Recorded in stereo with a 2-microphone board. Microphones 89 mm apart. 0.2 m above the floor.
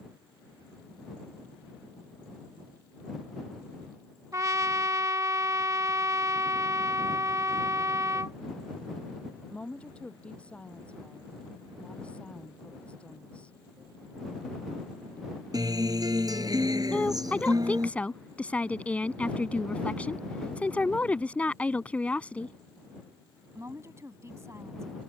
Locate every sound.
4.3 s a trumpet: 40° right (ahead or behind)
9.5 s a woman speaking: 15° left (ahead or behind)
15.5 s a guitar: 45° right (ahead or behind)
16.9 s a woman speaking: 15° left (ahead or behind)
23.6 s a woman speaking: 30° right (ahead or behind)